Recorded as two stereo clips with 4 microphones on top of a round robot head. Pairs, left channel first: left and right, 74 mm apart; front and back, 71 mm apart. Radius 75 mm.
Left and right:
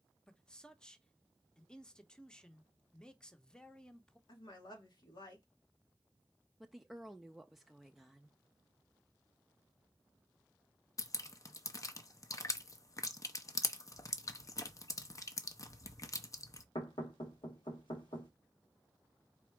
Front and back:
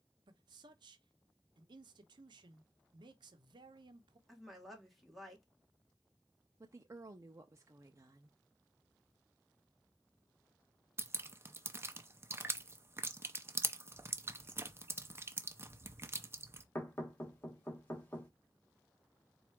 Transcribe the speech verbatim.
For such an institution makes a very important... Of my love, if you like. But the Earl knew what was going on.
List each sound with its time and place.
0.3 s a man speaking: 165° left, 0.7 m
4.3 s a woman speaking: 90° left, 1.7 m
6.6 s a woman speaking: straight behind, 0.5 m
11.0 s dripping: 125° left, 0.6 m
16.8 s knocking: 65° left, 1.5 m